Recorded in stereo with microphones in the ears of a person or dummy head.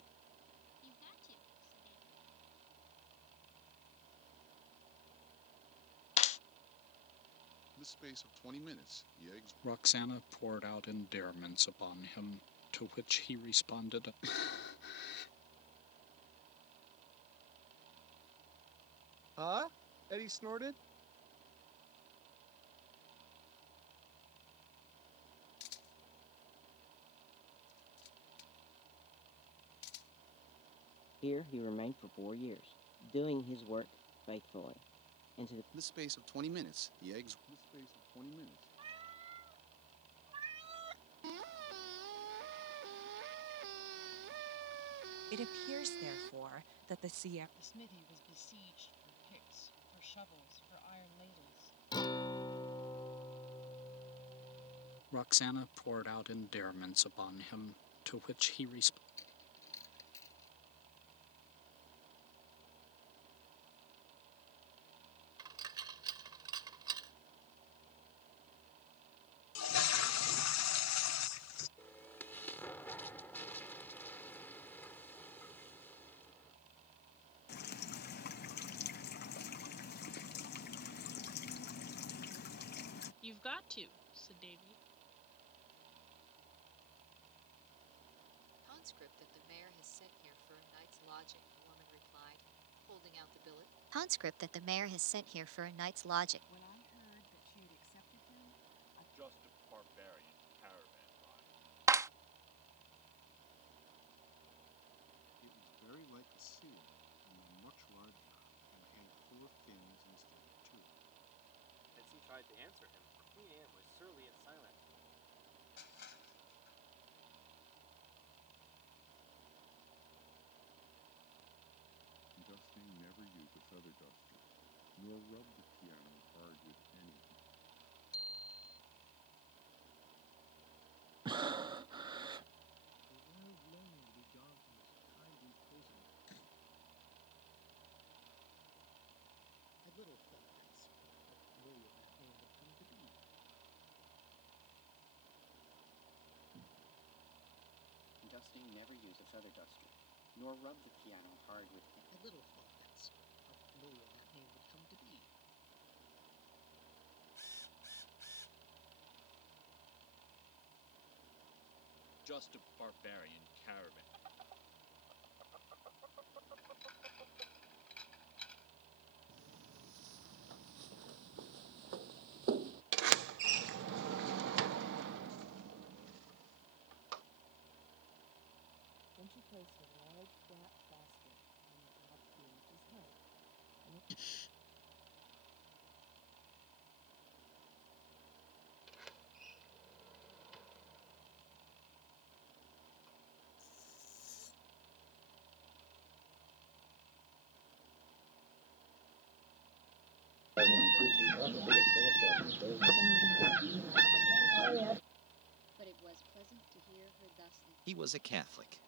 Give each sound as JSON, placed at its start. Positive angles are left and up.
{"t": 0.8, "sound": "a woman speaking", "side_deg": 40}
{"t": 6.2, "sound": "a clap", "side_deg": 35}
{"t": 7.8, "sound": "a man speaking", "side_deg": 0}
{"t": 9.6, "sound": "a man speaking", "side_deg": 55}
{"t": 14.2, "sound": "breathing", "side_deg": 55}
{"t": 19.4, "sound": "a woman speaking", "side_deg": -20}
{"t": 25.6, "sound": "a camera shutter", "side_deg": 55}
{"t": 31.2, "sound": "a man speaking", "side_deg": 30}
{"t": 35.7, "sound": "a man speaking", "side_deg": -60}
{"t": 37.5, "sound": "a man speaking", "side_deg": 15}
{"t": 38.8, "sound": "a cat meowing", "side_deg": -35}
{"t": 41.2, "sound": "a squeak", "side_deg": -60}
{"t": 45.3, "sound": "a woman speaking", "side_deg": -75}
{"t": 47.6, "sound": "a woman speaking", "side_deg": 35}
{"t": 51.9, "sound": "a guitar", "side_deg": 20}
{"t": 55.1, "sound": "a man speaking", "side_deg": 65}
{"t": 59.1, "sound": "a dropped coin", "side_deg": 15}
{"t": 65.4, "sound": "a dropped coin", "side_deg": -25}
{"t": 69.5, "sound": "a toilet flushing", "side_deg": 80}
{"t": 71.8, "sound": "an explosion", "side_deg": 10}
{"t": 77.5, "sound": "dripping", "side_deg": 55}
{"t": 83.2, "sound": "a woman speaking", "side_deg": 5}
{"t": 88.7, "sound": "a woman speaking", "side_deg": -85}
{"t": 93.9, "sound": "a woman speaking", "side_deg": -70}
{"t": 96.5, "sound": "a woman speaking", "side_deg": 50}
{"t": 99.2, "sound": "a man speaking", "side_deg": -10}
{"t": 101.9, "sound": "a clap", "side_deg": -20}
{"t": 105.4, "sound": "a man speaking", "side_deg": 80}
{"t": 112.0, "sound": "a man speaking", "side_deg": -10}
{"t": 115.8, "sound": "crushing", "side_deg": 60}
{"t": 122.4, "sound": "a man speaking", "side_deg": 45}
{"t": 128.1, "sound": "a bicycle bell", "side_deg": 20}
{"t": 131.2, "sound": "breathing", "side_deg": -25}
{"t": 133.1, "sound": "a man speaking", "side_deg": 55}
{"t": 136.3, "sound": "a door slam", "side_deg": 70}
{"t": 139.8, "sound": "a man speaking", "side_deg": 40}
{"t": 146.5, "sound": "a cupboard door", "side_deg": -35}
{"t": 148.2, "sound": "a man speaking", "side_deg": 30}
{"t": 152.1, "sound": "a man speaking", "side_deg": 30}
{"t": 157.3, "sound": "a drill", "side_deg": 15}
{"t": 162.3, "sound": "a man speaking", "side_deg": 65}
{"t": 164.1, "sound": "laughter", "side_deg": -40}
{"t": 166.6, "sound": "a dropped coin", "side_deg": 5}
{"t": 169.3, "sound": "footsteps", "side_deg": -70}
{"t": 172.9, "sound": "a sliding door", "side_deg": -65}
{"t": 179.2, "sound": "a woman speaking", "side_deg": -25}
{"t": 184.1, "sound": "breathing", "side_deg": 45}
{"t": 188.9, "sound": "a sliding door", "side_deg": -5}
{"t": 193.6, "sound": "a zipper", "side_deg": 85}
{"t": 200.6, "sound": "a scream", "side_deg": -15}
{"t": 205.8, "sound": "a woman speaking", "side_deg": -30}
{"t": 207.9, "sound": "a man speaking", "side_deg": -70}